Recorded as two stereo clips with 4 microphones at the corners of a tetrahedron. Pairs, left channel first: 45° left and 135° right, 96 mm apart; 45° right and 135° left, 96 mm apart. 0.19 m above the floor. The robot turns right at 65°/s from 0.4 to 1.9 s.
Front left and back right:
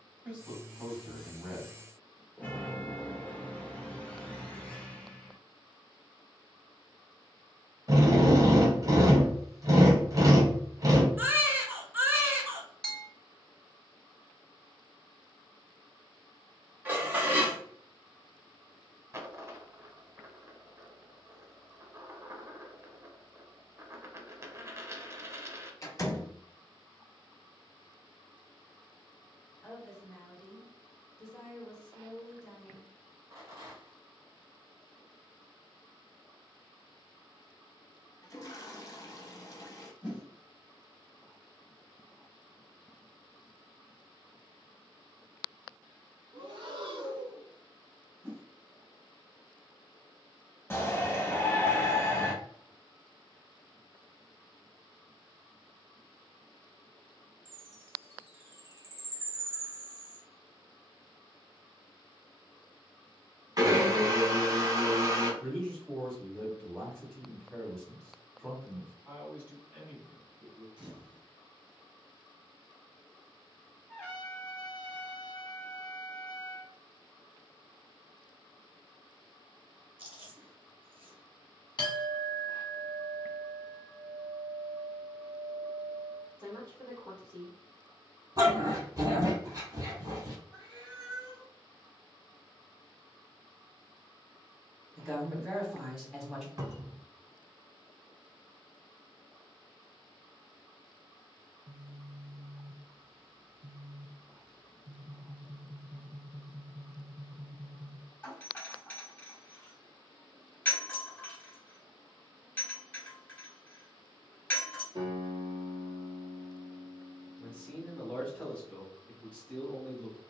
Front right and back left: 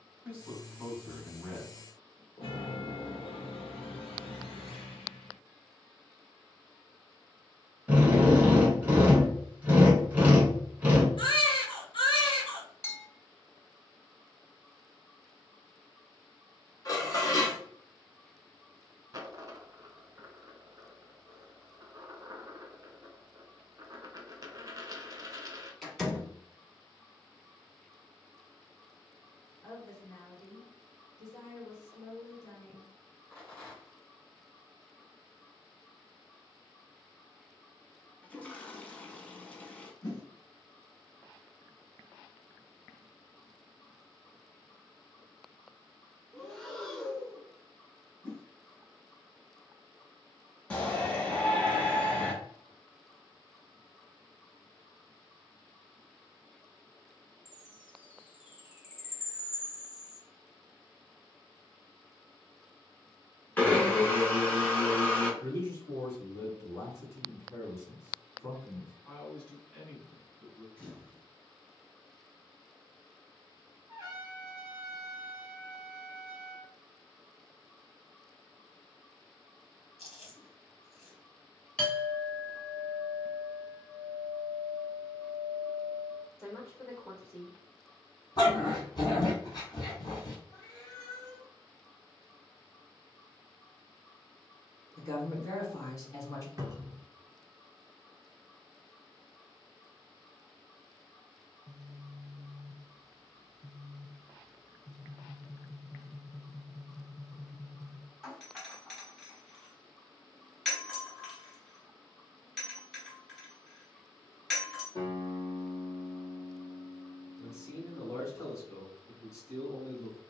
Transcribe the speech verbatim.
Look closer in red. Of this malady, desire was slowly dying. Religious wars led to laxity and carelessness, drunkenness. I always do anything that would. So much for the quantity. The government verifies as much. When seen in a large telescope, it would still only look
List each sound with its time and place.
0.2 s a man speaking: 170° left, 1.2 m; by 1.7 s 105° right, 1.2 m
2.4 s a chime: 30° right, 0.9 m
7.9 s a drill: 160° right, 0.9 m
11.2 s a baby crying: 70° right, 0.8 m
12.8 s a bell: 35° right, 0.7 m
16.9 s dishes clattering: 70° right, 1.0 m
19.1 s a dropped coin: 175° left, 0.6 m
25.8 s a door slam: 40° left, 0.9 m
29.6 s a woman speaking: 45° right, 1.6 m
33.3 s a rattle: 120° right, 1.5 m
38.2 s a toilet flushing: 20° left, 0.6 m
40.0 s a whoosh: 75° right, 1.8 m
46.3 s breathing: 130° right, 0.7 m
48.2 s a whoosh: 105° right, 1.4 m
50.7 s a shout: 15° left, 1.1 m
57.5 s a chime: 140° right, 1.6 m
63.6 s a blender: 110° right, 1.2 m
65.4 s a man speaking: 30° right, 1.6 m
69.0 s a man speaking: 100° right, 1.6 m
70.8 s a camera shutter: 125° right, 1.9 m
73.9 s a trumpet: 100° left, 1.0 m
80.0 s chewing: 135° right, 1.7 m
81.8 s a clink: 30° left, 1.1 m
86.4 s a woman speaking: 95° right, 1.9 m
88.4 s a dog barking: 85° right, 1.9 m
90.5 s a cat meowing: 90° right, 1.8 m
95.0 s a woman speaking: 50° right, 1.3 m
96.6 s a cupboard door: straight behind, 0.7 m
101.7 s a phone buzzing: 135° right, 0.5 m
108.2 s a doorbell: 30° left, 1.4 m
115.0 s a guitar: 100° right, 1.3 m
117.4 s a man speaking: 25° right, 1.3 m